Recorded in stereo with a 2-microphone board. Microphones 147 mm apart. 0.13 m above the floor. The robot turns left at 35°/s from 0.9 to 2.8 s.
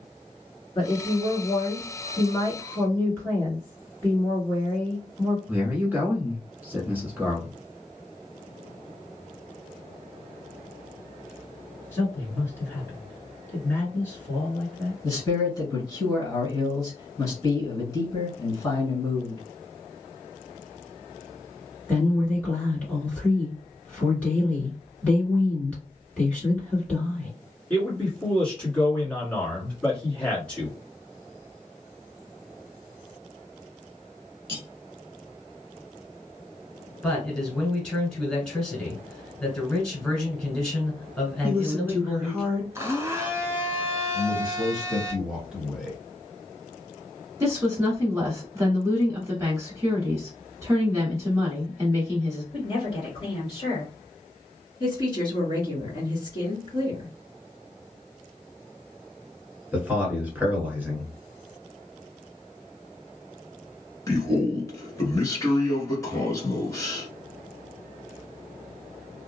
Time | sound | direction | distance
0.8 | a woman speaking | 90° left | 1.7 m
5.5 | a man speaking | 10° right (ahead or behind) | 1.0 m
11.9 | a man speaking | 15° left (ahead or behind) | 1.5 m
15.0 | a man speaking | 25° left (ahead or behind) | 1.6 m
21.9 | a woman speaking | 10° left (ahead or behind) | 1.9 m
27.7 | a man speaking | 5° left (ahead or behind) | 1.3 m
34.5 | cutlery clinking | 35° right (ahead or behind) | 1.0 m
37.0 | a man speaking | 5° left (ahead or behind) | 1.2 m
41.4 | a woman speaking | 15° right (ahead or behind) | 1.2 m
42.8 | a blender | 20° right (ahead or behind) | 0.6 m
44.1 | a man speaking | 5° right (ahead or behind) | 1.5 m
47.4 | a woman speaking | 20° right (ahead or behind) | 1.1 m
52.5 | a woman speaking | 30° left (ahead or behind) | 1.8 m
54.8 | a woman speaking | 30° left (ahead or behind) | 2 m
59.7 | a man speaking | 10° right (ahead or behind) | 1.3 m
64.1 | a man speaking | 20° left (ahead or behind) | 1.3 m